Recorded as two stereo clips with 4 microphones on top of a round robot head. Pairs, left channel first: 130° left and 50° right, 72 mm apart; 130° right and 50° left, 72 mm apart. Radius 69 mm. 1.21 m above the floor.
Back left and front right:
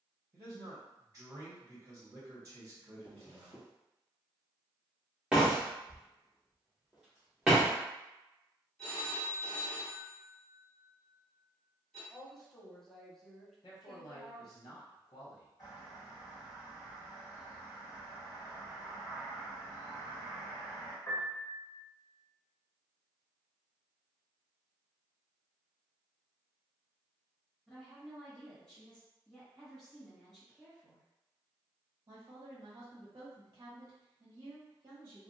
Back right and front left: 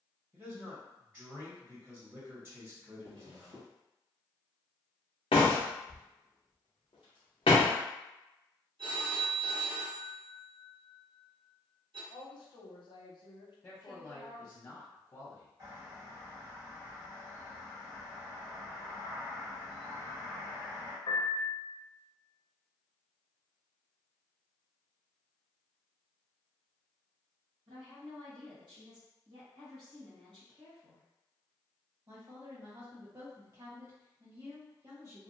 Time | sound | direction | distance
0.3 | a man speaking | 5° right | 1.4 m
3.0 | a zipper | 65° left | 1.1 m
5.3 | a door slam | 130° right | 0.5 m
8.8 | a phone ringing | 50° left | 1.6 m
12.1 | a woman speaking | 140° right | 0.7 m
13.6 | a man speaking | 150° left | 0.9 m
15.6 | a bird | 85° left | 1.3 m
21.1 | a piano | 170° right | 0.6 m
27.7 | a woman speaking | 50° left | 1.5 m
32.1 | a woman speaking | 5° right | 1.3 m